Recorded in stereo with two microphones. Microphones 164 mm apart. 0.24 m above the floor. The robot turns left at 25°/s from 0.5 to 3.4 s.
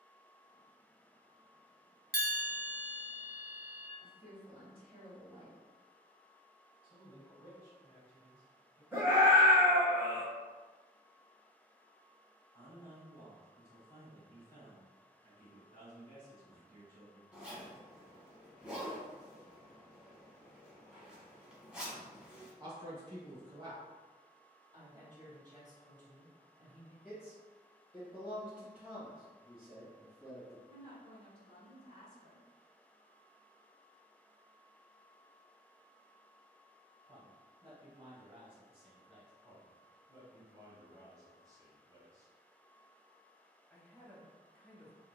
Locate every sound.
2.1 s a bell: 115° right, 0.7 m; by 3.9 s 145° right, 0.7 m
4.0 s a woman speaking: 30° right (ahead or behind), 1.8 m
6.8 s a man speaking: 15° left (ahead or behind), 1.9 m
8.9 s a scream: 15° right (ahead or behind), 1.4 m
12.5 s a man speaking: 20° left (ahead or behind), 1.8 m
17.3 s a zipper: 5° right (ahead or behind), 0.9 m
22.6 s a man speaking: 30° right (ahead or behind), 1.2 m
24.7 s a woman speaking: 25° right (ahead or behind), 1.9 m
27.0 s a man speaking: 5° right (ahead or behind), 1.1 m
30.7 s a woman speaking: 25° right (ahead or behind), 1.6 m
37.1 s a man speaking: 35° right (ahead or behind), 1.1 m
39.4 s a man speaking: 20° right (ahead or behind), 1.2 m
43.7 s a man speaking: centre (ahead or behind), 0.9 m